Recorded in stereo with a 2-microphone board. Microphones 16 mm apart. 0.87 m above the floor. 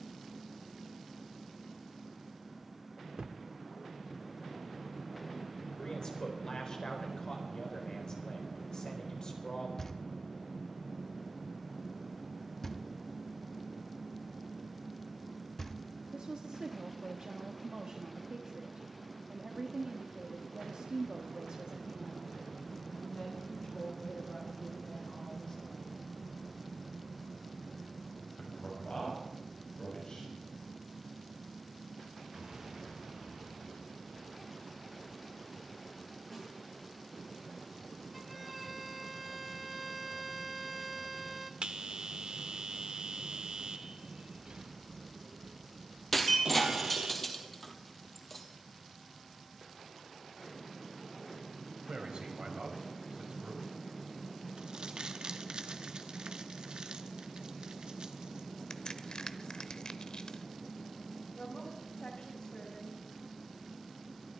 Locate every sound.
3.2 s a thud: 60° right (ahead or behind), 0.7 m
5.8 s a man speaking: 50° left (ahead or behind), 4 m
9.8 s knocking: 20° left (ahead or behind), 1.0 m
16.1 s a woman speaking: 60° right (ahead or behind), 1.3 m
23.0 s a woman speaking: 55° left (ahead or behind), 10 m
28.4 s a man speaking: 60° left (ahead or behind), 5.5 m
32.3 s an explosion: 50° right (ahead or behind), 7.5 m
36.3 s a snare drum: 10° left (ahead or behind), 8.5 m
38.1 s a violin: 10° right (ahead or behind), 0.7 m
41.6 s a bell: 70° right (ahead or behind), 1.1 m
46.1 s breaking glass: 10° left (ahead or behind), 1.8 m
51.9 s a man speaking: 85° right, 4 m
54.6 s crumpling: 65° right (ahead or behind), 1.2 m
58.7 s a crack: 55° left (ahead or behind), 0.8 m
61.4 s a woman speaking: 60° left (ahead or behind), 5.5 m